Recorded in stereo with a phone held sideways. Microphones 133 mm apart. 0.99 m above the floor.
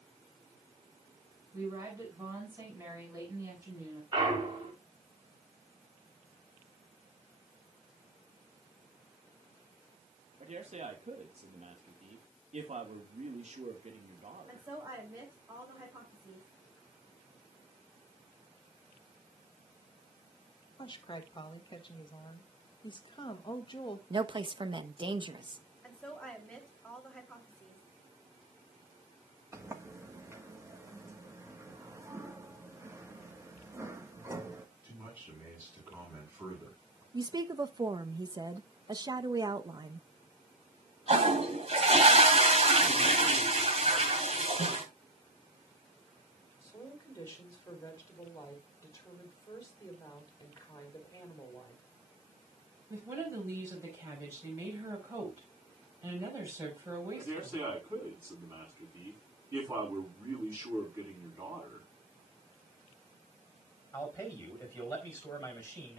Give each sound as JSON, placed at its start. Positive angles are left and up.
{"t": 1.5, "sound": "a woman speaking", "side_deg": -20, "distance_m": 7.5}
{"t": 4.1, "sound": "a clunk", "side_deg": -35, "distance_m": 3.0}
{"t": 10.4, "sound": "a man speaking", "side_deg": -60, "distance_m": 1.5}
{"t": 14.5, "sound": "a woman speaking", "side_deg": -25, "distance_m": 5.0}
{"t": 20.8, "sound": "a woman speaking", "side_deg": 35, "distance_m": 1.6}
{"t": 24.1, "sound": "a woman speaking", "side_deg": -40, "distance_m": 0.8}
{"t": 25.8, "sound": "a woman speaking", "side_deg": 10, "distance_m": 2.5}
{"t": 29.5, "sound": "a sliding door", "side_deg": -20, "distance_m": 1.2}
{"t": 34.8, "sound": "a man speaking", "side_deg": -15, "distance_m": 7.5}
{"t": 37.1, "sound": "a woman speaking", "side_deg": -30, "distance_m": 0.7}
{"t": 41.1, "sound": "a toilet flushing", "side_deg": -50, "distance_m": 2.5}
{"t": 46.6, "sound": "a woman speaking", "side_deg": 25, "distance_m": 3.5}
{"t": 52.9, "sound": "a woman speaking", "side_deg": -20, "distance_m": 5.0}
{"t": 57.2, "sound": "a man speaking", "side_deg": -25, "distance_m": 6.5}
{"t": 63.9, "sound": "a man speaking", "side_deg": 20, "distance_m": 4.5}